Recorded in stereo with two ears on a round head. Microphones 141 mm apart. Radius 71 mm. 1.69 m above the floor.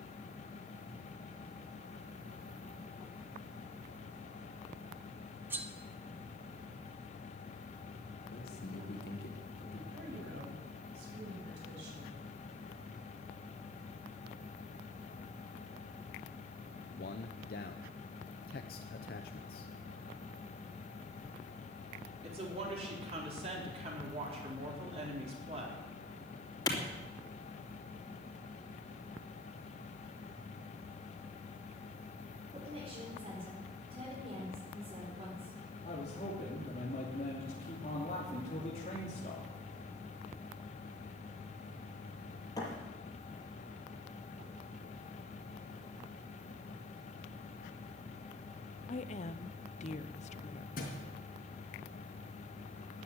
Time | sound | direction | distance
5.5 | cutlery clinking | 15° right (ahead or behind) | 1.3 m
8.3 | a man speaking | 70° left (ahead or behind) | 2 m
9.9 | a woman speaking | 80° right | 7.5 m
16.9 | a man speaking | 65° left (ahead or behind) | 0.7 m
22.2 | a woman speaking | 40° right (ahead or behind) | 4 m
26.7 | a clap | 25° left (ahead or behind) | 2.5 m
32.5 | a woman speaking | 35° right (ahead or behind) | 4.5 m
35.8 | a man speaking | 45° left (ahead or behind) | 3 m
42.6 | a thud | 25° left (ahead or behind) | 6 m
48.9 | a woman speaking | 45° left (ahead or behind) | 0.8 m
50.8 | a thud | 60° left (ahead or behind) | 4.5 m